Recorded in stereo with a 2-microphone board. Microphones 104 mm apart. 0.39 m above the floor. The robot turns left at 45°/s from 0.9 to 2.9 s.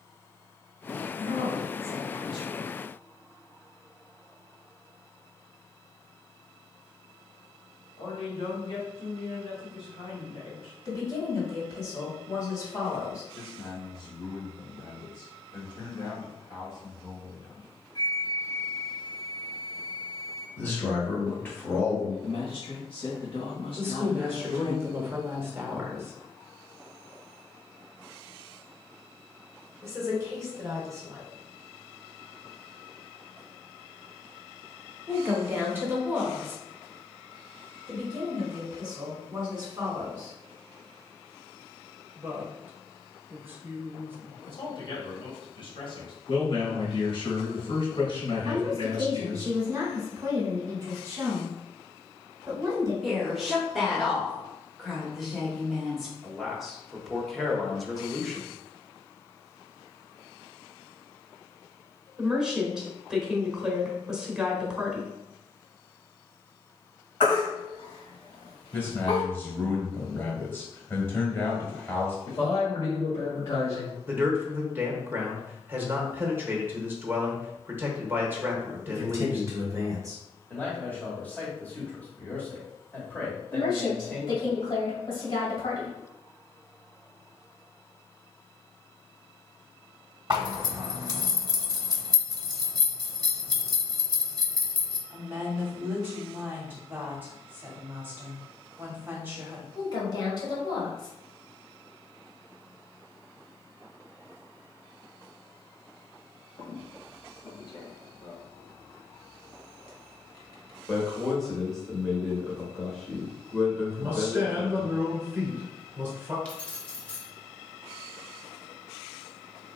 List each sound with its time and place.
1.2 s a woman speaking: 110° left, 1.8 m; by 2.5 s 55° left, 1.8 m
8.0 s a woman speaking: 55° left (ahead or behind), 1.8 m
10.8 s a woman speaking: 35° left (ahead or behind), 1.8 m
13.3 s a man speaking: 45° left (ahead or behind), 1.5 m
17.9 s a flute: 40° left (ahead or behind), 0.7 m
20.6 s a man speaking: 20° left (ahead or behind), 1.4 m
22.2 s a man speaking: 55° left (ahead or behind), 1.6 m
23.8 s a woman speaking: 20° right (ahead or behind), 0.8 m
29.8 s a woman speaking: 30° right (ahead or behind), 1.0 m
35.1 s a woman speaking: 20° right (ahead or behind), 1.0 m
37.9 s a woman speaking: 25° right (ahead or behind), 1.6 m
42.1 s a woman speaking: 20° right (ahead or behind), 1.0 m
44.5 s a man speaking: 50° left (ahead or behind), 1.4 m
46.3 s a man speaking: 50° left (ahead or behind), 1.8 m
48.5 s a woman speaking: 30° right (ahead or behind), 1.3 m
53.0 s a woman speaking: centre (ahead or behind), 1.0 m
56.2 s a man speaking: centre (ahead or behind), 0.9 m
62.2 s a woman speaking: 5° right (ahead or behind), 1.1 m
67.2 s a baby crying: 65° left (ahead or behind), 1.7 m
68.7 s a man speaking: 20° left (ahead or behind), 1.0 m
72.3 s a man speaking: 35° left (ahead or behind), 1.3 m
74.1 s a man speaking: 20° right (ahead or behind), 0.9 m
78.9 s a man speaking: 30° right (ahead or behind), 1.1 m
80.5 s a man speaking: 15° left (ahead or behind), 1.5 m
83.5 s a woman speaking: 50° left (ahead or behind), 1.7 m
90.3 s a zipper: 40° right (ahead or behind), 0.7 m
95.1 s a woman speaking: 20° right (ahead or behind), 1.4 m
99.8 s a woman speaking: 40° left (ahead or behind), 1.6 m
106.6 s a squeak: 40° left (ahead or behind), 1.2 m
110.9 s a man speaking: centre (ahead or behind), 1.2 m
113.9 s a man speaking: 20° right (ahead or behind), 1.4 m
116.5 s keys jangling: 10° left (ahead or behind), 1.0 m